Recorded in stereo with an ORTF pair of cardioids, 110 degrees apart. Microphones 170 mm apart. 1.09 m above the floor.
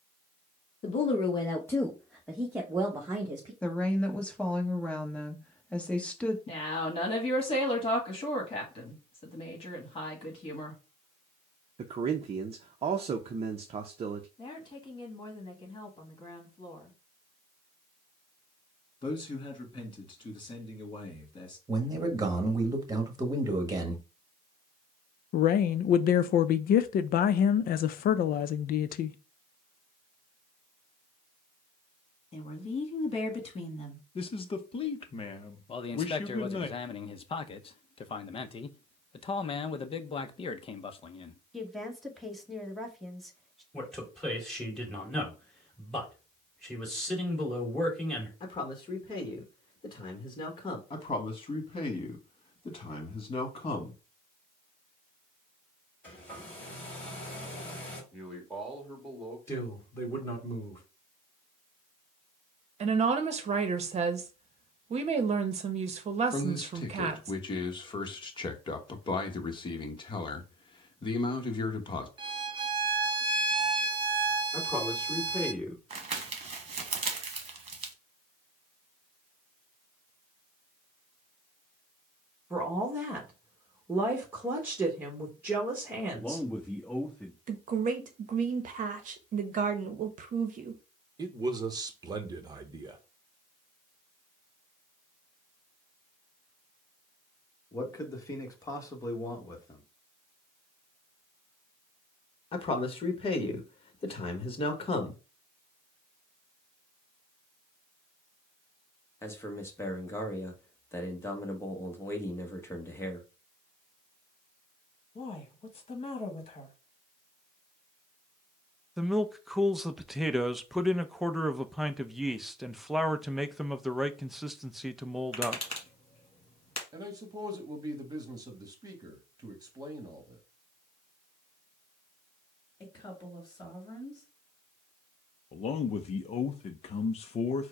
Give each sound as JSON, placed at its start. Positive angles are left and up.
{"t": 0.8, "sound": "a woman speaking", "azimuth_deg": 45, "distance_m": 0.9}
{"t": 3.6, "sound": "a woman speaking", "azimuth_deg": 5, "distance_m": 1.2}
{"t": 6.5, "sound": "a woman speaking", "azimuth_deg": 35, "distance_m": 1.6}
{"t": 11.8, "sound": "a man speaking", "azimuth_deg": -35, "distance_m": 0.7}
{"t": 14.4, "sound": "a woman speaking", "azimuth_deg": 25, "distance_m": 2.0}
{"t": 19.0, "sound": "a man speaking", "azimuth_deg": 30, "distance_m": 2.0}
{"t": 21.7, "sound": "a man speaking", "azimuth_deg": -20, "distance_m": 1.4}
{"t": 25.3, "sound": "a woman speaking", "azimuth_deg": 60, "distance_m": 0.6}
{"t": 32.3, "sound": "a woman speaking", "azimuth_deg": 35, "distance_m": 1.7}
{"t": 34.1, "sound": "a man speaking", "azimuth_deg": 35, "distance_m": 0.8}
{"t": 35.7, "sound": "a man speaking", "azimuth_deg": 35, "distance_m": 0.7}
{"t": 41.5, "sound": "a woman speaking", "azimuth_deg": 0, "distance_m": 1.2}
{"t": 43.7, "sound": "a man speaking", "azimuth_deg": 5, "distance_m": 2.5}
{"t": 48.4, "sound": "a man speaking", "azimuth_deg": 25, "distance_m": 1.3}
{"t": 50.9, "sound": "a man speaking", "azimuth_deg": 35, "distance_m": 1.7}
{"t": 56.0, "sound": "a hair dryer", "azimuth_deg": 10, "distance_m": 2.5}
{"t": 58.1, "sound": "a man speaking", "azimuth_deg": 0, "distance_m": 2.0}
{"t": 59.5, "sound": "a man speaking", "azimuth_deg": 15, "distance_m": 2.5}
{"t": 62.8, "sound": "a woman speaking", "azimuth_deg": -40, "distance_m": 0.9}
{"t": 66.3, "sound": "a man speaking", "azimuth_deg": 30, "distance_m": 1.1}
{"t": 72.2, "sound": "a violin", "azimuth_deg": -30, "distance_m": 0.6}
{"t": 74.5, "sound": "a man speaking", "azimuth_deg": 5, "distance_m": 2.5}
{"t": 75.9, "sound": "crumpling", "azimuth_deg": -35, "distance_m": 1.2}
{"t": 82.5, "sound": "a woman speaking", "azimuth_deg": -10, "distance_m": 1.2}
{"t": 86.1, "sound": "a man speaking", "azimuth_deg": 10, "distance_m": 1.3}
{"t": 87.5, "sound": "a woman speaking", "azimuth_deg": -50, "distance_m": 0.8}
{"t": 91.2, "sound": "a man speaking", "azimuth_deg": -25, "distance_m": 1.0}
{"t": 97.7, "sound": "a man speaking", "azimuth_deg": 20, "distance_m": 1.3}
{"t": 102.5, "sound": "a man speaking", "azimuth_deg": 35, "distance_m": 1.2}
{"t": 109.2, "sound": "a man speaking", "azimuth_deg": 15, "distance_m": 1.1}
{"t": 115.2, "sound": "a woman speaking", "azimuth_deg": 40, "distance_m": 1.5}
{"t": 119.0, "sound": "a man speaking", "azimuth_deg": 0, "distance_m": 0.6}
{"t": 125.3, "sound": "tapping", "azimuth_deg": 40, "distance_m": 1.7}
{"t": 126.9, "sound": "a man speaking", "azimuth_deg": -25, "distance_m": 1.5}
{"t": 132.8, "sound": "a woman speaking", "azimuth_deg": 20, "distance_m": 2.5}
{"t": 135.5, "sound": "a man speaking", "azimuth_deg": 40, "distance_m": 0.6}